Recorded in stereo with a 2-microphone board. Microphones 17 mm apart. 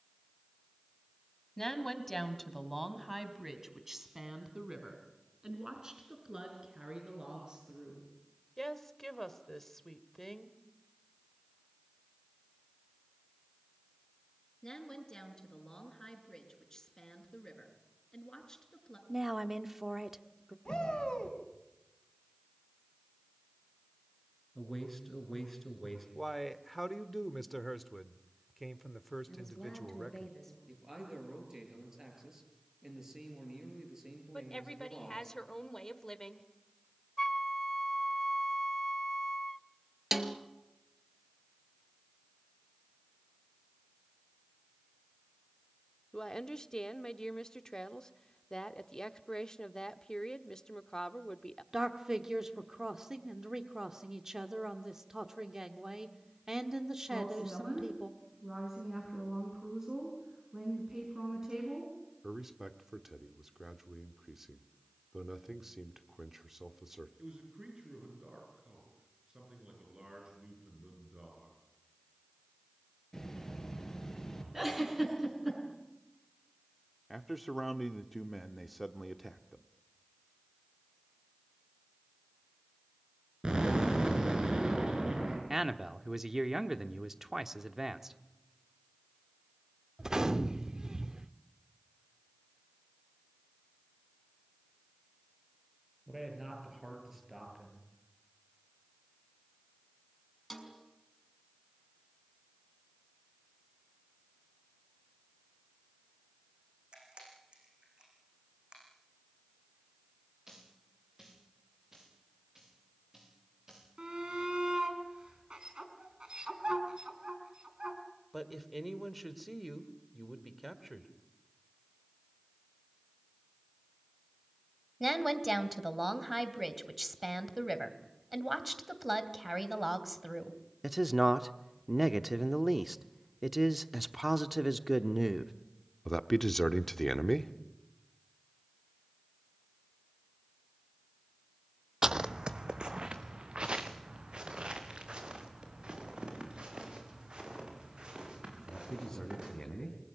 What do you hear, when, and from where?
1.6 s a woman speaking: 25° left (ahead or behind), 2.5 m; by 8.1 s 55° right (ahead or behind), 7 m
8.6 s a woman speaking: 15° left (ahead or behind), 1.9 m
14.6 s a woman speaking: 35° left (ahead or behind), 6 m
19.1 s a woman speaking: 20° right (ahead or behind), 1.2 m
20.6 s a shout: 55° left (ahead or behind), 4.5 m
24.6 s a man speaking: 5° left (ahead or behind), 6.5 m
26.1 s a man speaking: centre (ahead or behind), 1.1 m
29.3 s a woman speaking: 15° left (ahead or behind), 9 m
30.7 s a man speaking: 35° right (ahead or behind), 8.5 m
34.3 s a woman speaking: 30° left (ahead or behind), 1.7 m
37.2 s a flute: 30° left (ahead or behind), 0.6 m
40.1 s a snare drum: 20° right (ahead or behind), 1.9 m
46.1 s a woman speaking: 35° left (ahead or behind), 1.0 m
51.7 s a man speaking: 35° right (ahead or behind), 1.5 m
57.1 s a woman speaking: 35° right (ahead or behind), 6 m
62.2 s a man speaking: 25° right (ahead or behind), 1.4 m
67.2 s a man speaking: 60° right (ahead or behind), 7 m
73.1 s a bird: 20° left (ahead or behind), 7 m
74.5 s a giggle: 15° right (ahead or behind), 7 m
77.1 s a man speaking: 5° right (ahead or behind), 0.8 m
83.4 s an explosion: 60° right (ahead or behind), 6.5 m
85.5 s a man speaking: 25° right (ahead or behind), 1.2 m
90.0 s a gunshot: 50° right (ahead or behind), 0.8 m
96.1 s a man speaking: 15° right (ahead or behind), 9.5 m
100.5 s a snare drum: centre (ahead or behind), 5.5 m
106.9 s a camera shutter: 70° right (ahead or behind), 9.5 m
110.5 s a dropped coin: 25° right (ahead or behind), 8.5 m
114.0 s a shout: 65° right (ahead or behind), 5 m
118.3 s a woman speaking: 5° right (ahead or behind), 1.9 m
125.0 s a woman speaking: centre (ahead or behind), 2 m
130.8 s a man speaking: 10° right (ahead or behind), 0.8 m
136.1 s a man speaking: 15° left (ahead or behind), 0.9 m
142.0 s footsteps: 35° right (ahead or behind), 0.7 m; by 149.5 s 75° right (ahead or behind), 10 m
148.7 s a man speaking: 25° left (ahead or behind), 3.5 m